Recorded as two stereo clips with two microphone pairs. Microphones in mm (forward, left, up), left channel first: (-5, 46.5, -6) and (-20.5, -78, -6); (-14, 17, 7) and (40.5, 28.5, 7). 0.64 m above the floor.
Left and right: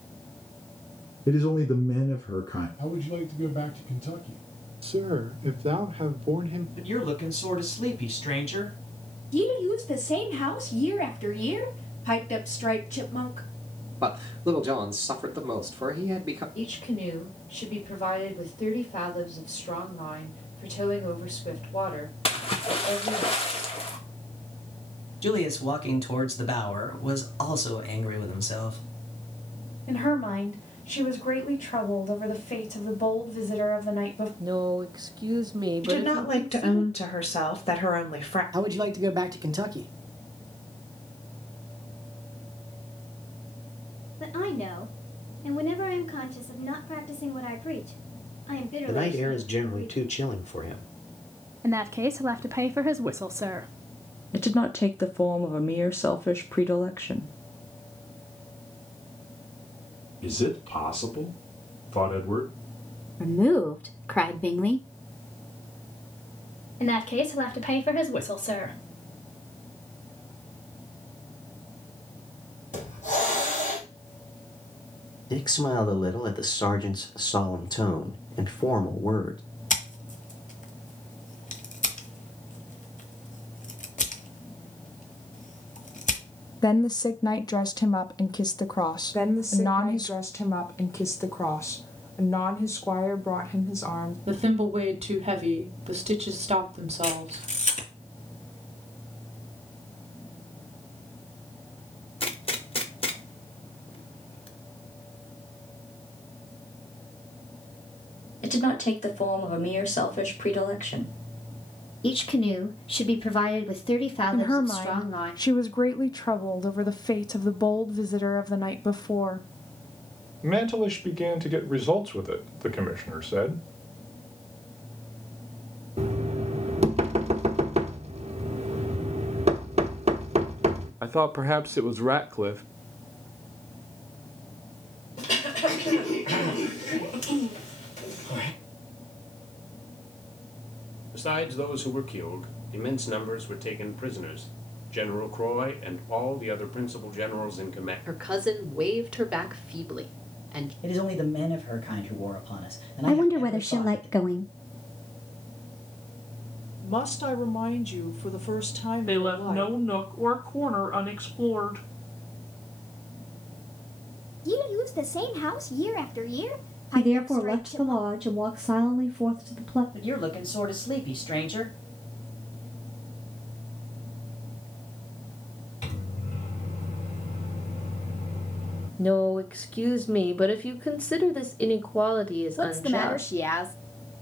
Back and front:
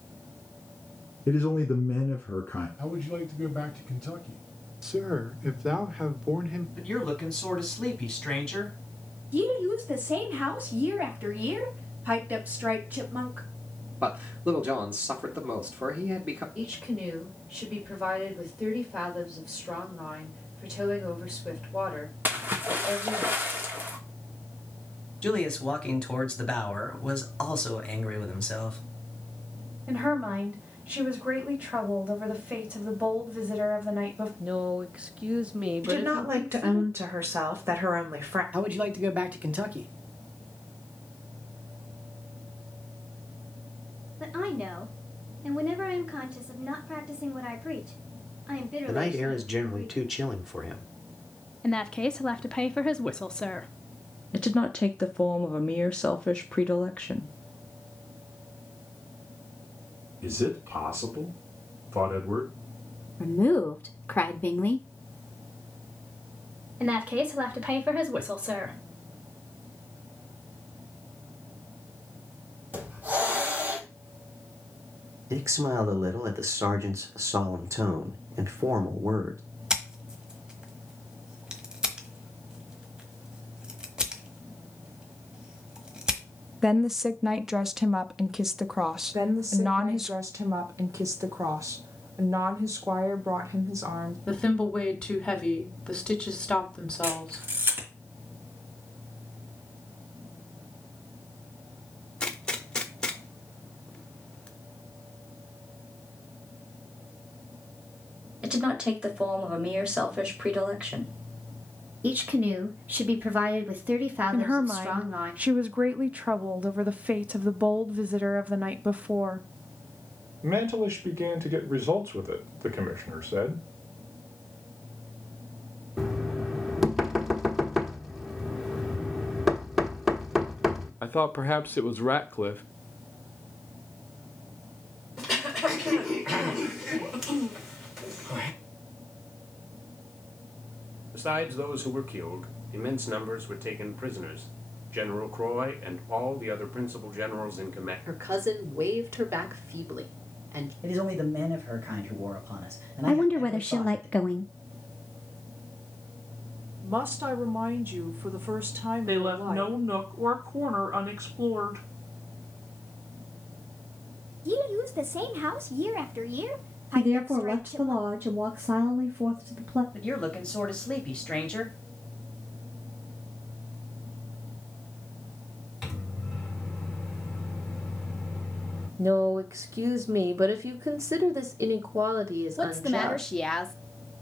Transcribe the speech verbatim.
It is only the men of her kind. How would you like to go back to Kentucky? Sir, if thou have borne him... But you're looking sort of sleepy, stranger. Do you use the same house year after year? Piped up Striped Chipmunk. But Little John suffered the most, for he had become... Each canoe should be provided with thirty fathoms of strong line for towing over swift water. Every... Julius, walking towards the bower, was also angry with himself. In her mind, she was greatly troubled over the fate of the bold visitor of the night before. No, excuse me, but... She did not like to own to herself that her only friend... How would you like to go back to Kentucky? But I know, and whenever I am conscious of not practicing what I preach, I am bitterly... The night air is generally too chilling for him. In that case, he'll have to pay for his whistle, sir. It did not take the form of a mere selfish predilection. Is it possible? Thought Edward. Removed, cried Bingley. In that case, he'll have to pay for his whistle, sir. Dick smiled a little at the sergeant's solemn tone and formal words. Then the sick knight dressed him up and kissed the cross. Then the sick Anon knight his... dressed him up and kissed the cross. Anon his squire brought him his arm. The thimble weighed too heavy. The stitches stopped themselves. It did not take the form of a mere selfish predilection. Each canoe should be provided with thirty fathoms of mind, strong line. She was greatly troubled over the fate of the bold visitor of the night before. Mantelish began to get results with it, the commissioner said. I thought perhaps it was Ratcliffe. Besides those who were killed, immense numbers were taken prisoners. General Croy and all the other principal generals in command. Her cousin waved her back feebly, and it is only the men of her kind who war upon us. And I, I wonder whether she'll like going. Must I remind you, for the first time they left life, no nook or corner unexplored. You use the same house year after year? He therefore left the lodge and walked silently forth to the plat. But you're looking sort of sleepy, stranger. No, excuse me, but if you consider this inequality as unjust... What's the matter, she asked?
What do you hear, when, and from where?
1.3 s a man speaking: 140° left, 1.4 m
2.8 s a man speaking: 110° left, 2.5 m
4.8 s a man speaking: 65° right, 1.2 m
6.8 s a man speaking: 110° left, 3.5 m
9.3 s a woman speaking: 75° left, 3.5 m
14.0 s a man speaking: 35° right, 1.6 m
16.6 s a woman speaking: 90° left, 3.5 m
22.2 s a splash: 60° left, 1.4 m
25.2 s a man speaking: 115° left, 2 m
29.9 s a woman speaking: 80° left, 3 m
34.4 s a woman speaking: 50° right, 0.9 m
35.8 s a woman speaking: 50° left, 2.5 m
38.5 s a man speaking: 45° right, 1.2 m
44.2 s a woman speaking: 85° left, 2.5 m
48.9 s a man speaking: 100° left, 1.7 m
51.6 s a woman speaking: 110° right, 0.7 m
54.3 s a woman speaking: 135° left, 0.6 m
60.2 s a man speaking: 60° left, 2.5 m
63.2 s a woman speaking: 155° left, 0.8 m
66.8 s a woman speaking: 75° left, 2.5 m
72.7 s a hiss: 70° left, 4 m
75.3 s a man speaking: 30° left, 1.8 m
79.7 s scissors: 85° left, 1.3 m
86.6 s a woman speaking: 85° left, 0.6 m
89.1 s a woman speaking: 15° left, 1.7 m
94.3 s a woman speaking: 100° right, 1.4 m
97.0 s a camera shutter: 65° left, 3 m
102.2 s a gunshot: 120° left, 1.2 m
108.4 s a woman speaking: 85° left, 2.5 m
112.0 s a woman speaking: 60° left, 1.6 m
114.3 s a woman speaking: 55° left, 0.7 m
120.4 s a man speaking: 5° right, 2 m
126.0 s knocking: 70° right, 1.1 m
131.0 s a man speaking: 150° right, 0.7 m
135.2 s throat clearing: 95° left, 3 m
141.1 s a man speaking: 60° left, 2 m
148.1 s a woman speaking: 15° right, 1.7 m
150.8 s a man speaking: 50° left, 3 m
153.1 s a woman speaking: 135° left, 0.6 m
156.8 s a woman speaking: 60° left, 1.7 m
159.1 s a woman speaking: 10° left, 2.5 m
164.4 s a woman speaking: 30° left, 1.2 m
166.9 s a woman speaking: 15° right, 1.1 m
169.9 s a man speaking: 125° left, 1.5 m
175.8 s a microwave: 100° left, 2 m
179.0 s a woman speaking: 5° left, 1.3 m
182.6 s a woman speaking: 125° left, 0.9 m